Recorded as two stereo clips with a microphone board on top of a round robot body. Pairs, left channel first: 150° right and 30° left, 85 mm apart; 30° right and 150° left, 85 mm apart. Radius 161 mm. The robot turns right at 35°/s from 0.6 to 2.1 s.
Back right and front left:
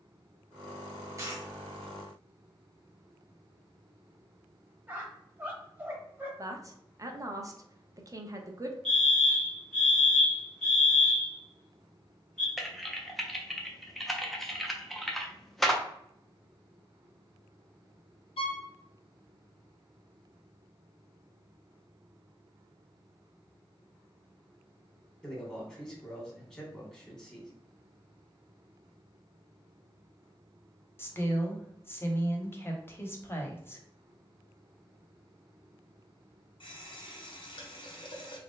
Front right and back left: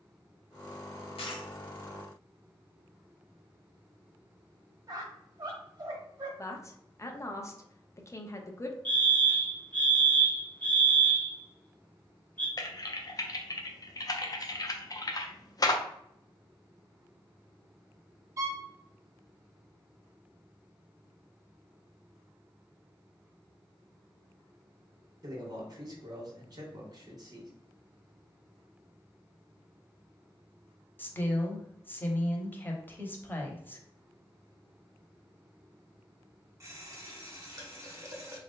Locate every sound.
1.2 s a dropped coin: 25° right, 1.0 m; by 1.5 s 15° right, 1.0 m
4.9 s a squeak: 105° left, 1.2 m
6.4 s a man speaking: 10° left, 1.0 m
8.8 s a fire alarm: 75° right, 1.9 m
12.6 s typing on a keyboard: 60° right, 0.8 m
18.4 s a violin: 155° right, 1.0 m
25.2 s a man speaking: 130° left, 2 m
31.0 s a woman speaking: 90° right, 1.2 m
36.6 s a running tap: 155° right, 1.8 m